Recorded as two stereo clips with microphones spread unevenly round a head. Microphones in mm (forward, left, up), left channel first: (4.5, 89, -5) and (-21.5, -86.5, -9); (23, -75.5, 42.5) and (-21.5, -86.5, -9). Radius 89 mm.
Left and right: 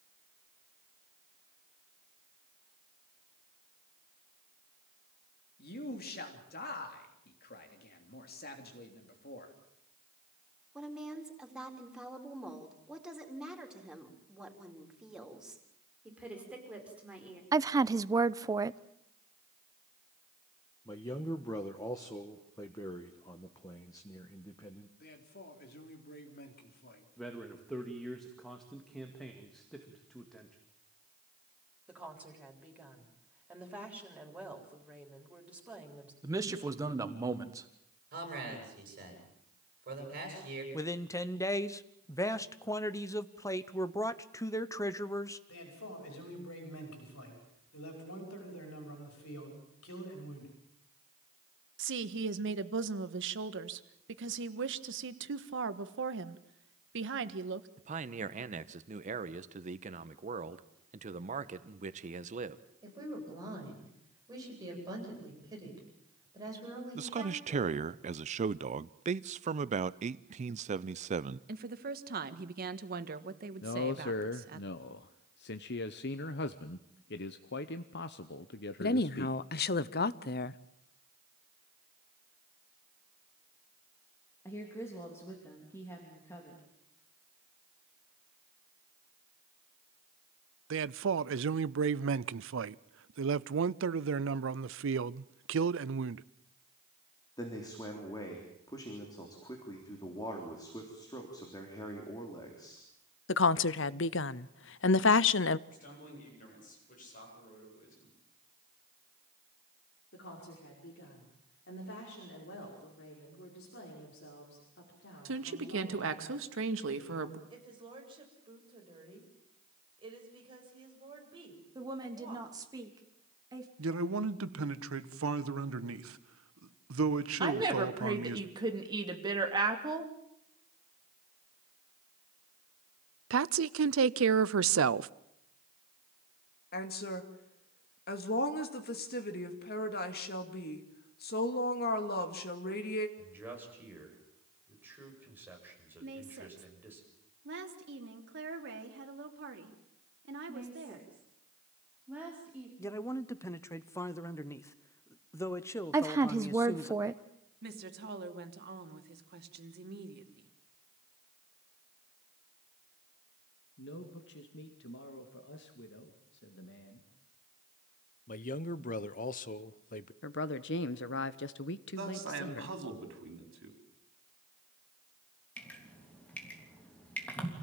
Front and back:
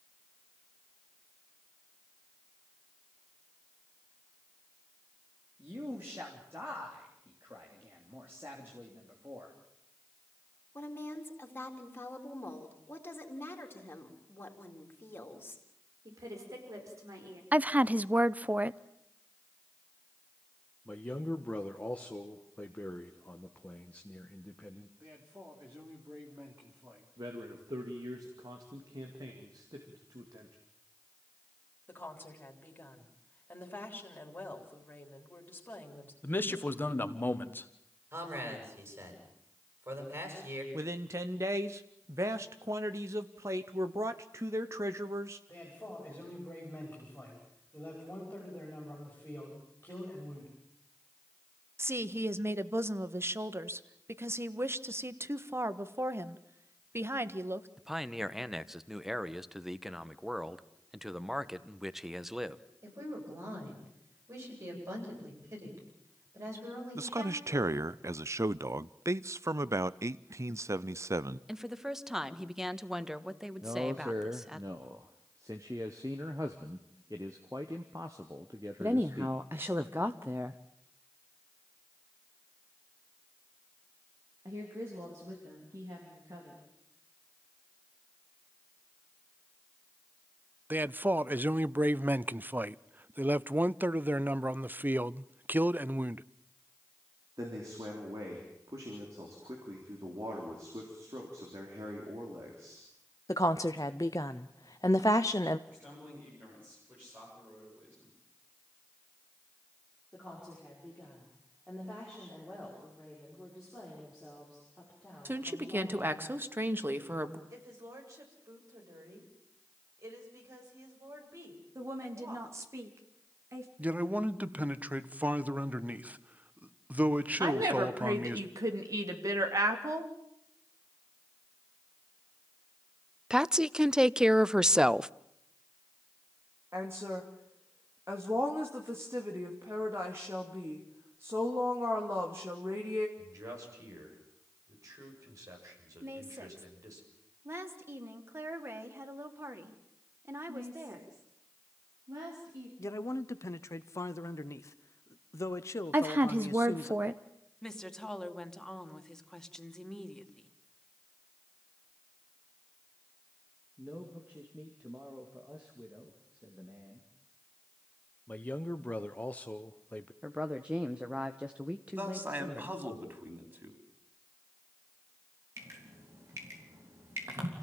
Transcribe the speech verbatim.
You shall die, he cried again, more savagely than before. When a man's of that infallible mold, what does it matter to him what one feels? He put his thick lips to my ear. I've had his word for it. My younger brother also lay buried on the plains near Independence. They had fought as only brave men can fight. Veteran of thirty years of constant campaigning, stiffened to attention. The concert had begun, and the fashion and wealth of Raymond were displaying themselves. The mischief was done in a moment. Comrades, he said, for the past year... Within ten days, vast quantities of plate were brought to their treasurers. They had fought as only brave men can fight. They left one-third of their number on the field, killed and wounded. See, he has made a bosom of his shoulders, because he wished to see too far before him. Behind he looked. The pioneer annexes new areas to the economic world and to the market in which he has lived. If we were blind, we should be abundantly pitied. But as we're only... The Scottish Terrier, as a show dog, dates from about eighteen seventy-seven. And for the first time, he began to wonder what they would no, say about sir, this. No, sir, no. Since she has seen her husband, it is quite impossible to get her but to speak. Anyhow, I shall have got there. I hear Griswold's with them. He having recovered. They had fought as only brave men can fight. They left one-third of their number on the field, killed and wounded. Then they swam away, pushing themselves quickly through the water with swift strokes of their hairy oar-legs. The concert had begun, and the fashion and... Stumbling ignorance which sought the road of wisdom. The concert had begun, and the fashion and wealth of Raymond were displaying themselves uptown. Soon she began to act so strangely for her... If his lordship's boots are dirty, it is because he is Lord B. The woman did not speak. I... Yet I wanted to penetrate farther underneath, though a chill fell upon me. I never prayed that you couldn't eat a bitter apple. Patsy can take care of herself. And, sir, as long as the festivity of paradise shall be, so long our love shall radiate. Just here, the true conceptions of May interest sixth. And discipline. Last evening, Clara Ray had a little party, and I was May there. sixth. Last evening. Yet I wanted to penetrate farther underneath, though a chill. I've had his word for it. Mister Toller went on with his questions immediately. No butcher's meat tomorrow for us, widow, said the man. My younger brother also lay... Her brother James arrived just a week too late. Thus I am puzzled between the two.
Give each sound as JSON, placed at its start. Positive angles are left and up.
{"t": 5.6, "sound": "a man speaking", "azimuth_deg": 120, "distance_m": 3.0}
{"t": 10.8, "sound": "a woman speaking", "azimuth_deg": -10, "distance_m": 3.5}
{"t": 16.1, "sound": "a woman speaking", "azimuth_deg": 180, "distance_m": 5.0}
{"t": 17.5, "sound": "a woman speaking", "azimuth_deg": -35, "distance_m": 0.6}
{"t": 20.9, "sound": "a man speaking", "azimuth_deg": 10, "distance_m": 1.3}
{"t": 25.0, "sound": "a man speaking", "azimuth_deg": 120, "distance_m": 3.5}
{"t": 27.2, "sound": "a man speaking", "azimuth_deg": 170, "distance_m": 2.0}
{"t": 31.9, "sound": "a woman speaking", "azimuth_deg": -15, "distance_m": 3.5}
{"t": 36.2, "sound": "a man speaking", "azimuth_deg": -25, "distance_m": 1.7}
{"t": 38.1, "sound": "a man speaking", "azimuth_deg": -140, "distance_m": 10.0}
{"t": 40.7, "sound": "a man speaking", "azimuth_deg": 155, "distance_m": 1.1}
{"t": 45.5, "sound": "a man speaking", "azimuth_deg": 90, "distance_m": 6.5}
{"t": 51.8, "sound": "a woman speaking", "azimuth_deg": -105, "distance_m": 1.4}
{"t": 57.8, "sound": "a man speaking", "azimuth_deg": -50, "distance_m": 1.1}
{"t": 62.8, "sound": "a woman speaking", "azimuth_deg": -170, "distance_m": 9.5}
{"t": 67.0, "sound": "a man speaking", "azimuth_deg": -80, "distance_m": 0.5}
{"t": 71.5, "sound": "a woman speaking", "azimuth_deg": -60, "distance_m": 1.5}
{"t": 73.6, "sound": "a man speaking", "azimuth_deg": 100, "distance_m": 0.9}
{"t": 78.8, "sound": "a woman speaking", "azimuth_deg": 120, "distance_m": 0.8}
{"t": 84.5, "sound": "a woman speaking", "azimuth_deg": 160, "distance_m": 3.5}
{"t": 90.7, "sound": "a man speaking", "azimuth_deg": -115, "distance_m": 0.7}
{"t": 97.4, "sound": "a man speaking", "azimuth_deg": 150, "distance_m": 3.5}
{"t": 103.3, "sound": "a woman speaking", "azimuth_deg": 55, "distance_m": 0.8}
{"t": 105.7, "sound": "a man speaking", "azimuth_deg": 130, "distance_m": 9.0}
{"t": 110.1, "sound": "a woman speaking", "azimuth_deg": 110, "distance_m": 5.5}
{"t": 115.2, "sound": "a woman speaking", "azimuth_deg": -110, "distance_m": 2.5}
{"t": 117.5, "sound": "a woman speaking", "azimuth_deg": -160, "distance_m": 6.5}
{"t": 121.8, "sound": "a woman speaking", "azimuth_deg": -170, "distance_m": 3.0}
{"t": 123.8, "sound": "a man speaking", "azimuth_deg": -100, "distance_m": 1.6}
{"t": 127.4, "sound": "a woman speaking", "azimuth_deg": -165, "distance_m": 3.0}
{"t": 133.3, "sound": "a woman speaking", "azimuth_deg": -85, "distance_m": 0.7}
{"t": 136.7, "sound": "a woman speaking", "azimuth_deg": 115, "distance_m": 2.5}
{"t": 143.2, "sound": "a man speaking", "azimuth_deg": 180, "distance_m": 7.0}
{"t": 146.0, "sound": "a woman speaking", "azimuth_deg": -125, "distance_m": 3.5}
{"t": 150.5, "sound": "a woman speaking", "azimuth_deg": 180, "distance_m": 3.5}
{"t": 152.8, "sound": "a man speaking", "azimuth_deg": 5, "distance_m": 1.1}
{"t": 155.9, "sound": "a woman speaking", "azimuth_deg": -35, "distance_m": 0.7}
{"t": 157.6, "sound": "a woman speaking", "azimuth_deg": -60, "distance_m": 2.5}
{"t": 163.8, "sound": "a man speaking", "azimuth_deg": 105, "distance_m": 2.0}
{"t": 168.3, "sound": "a man speaking", "azimuth_deg": 40, "distance_m": 0.9}
{"t": 170.2, "sound": "a man speaking", "azimuth_deg": 85, "distance_m": 1.0}
{"t": 171.9, "sound": "a man speaking", "azimuth_deg": -120, "distance_m": 5.0}
{"t": 175.6, "sound": "dripping", "azimuth_deg": 165, "distance_m": 3.5}